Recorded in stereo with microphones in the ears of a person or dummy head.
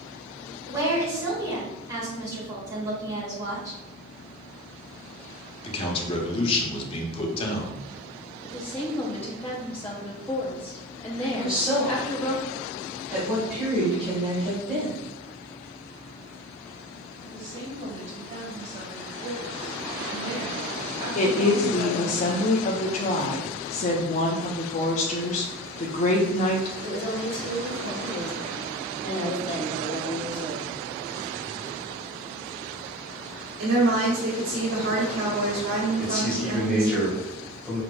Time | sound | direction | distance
0.7 | a woman speaking | 20° right (ahead or behind) | 2 m
5.6 | a man speaking | 35° left (ahead or behind) | 1.1 m
8.4 | a woman speaking | 10° left (ahead or behind) | 0.8 m
11.3 | a woman speaking | 5° right (ahead or behind) | 1.7 m
17.2 | a woman speaking | 35° right (ahead or behind) | 1.7 m
21.1 | a woman speaking | 45° left (ahead or behind) | 0.5 m
26.8 | a woman speaking | 85° left | 1.9 m
33.6 | a woman speaking | 80° right | 1.3 m
36.0 | a man speaking | 5° left (ahead or behind) | 2 m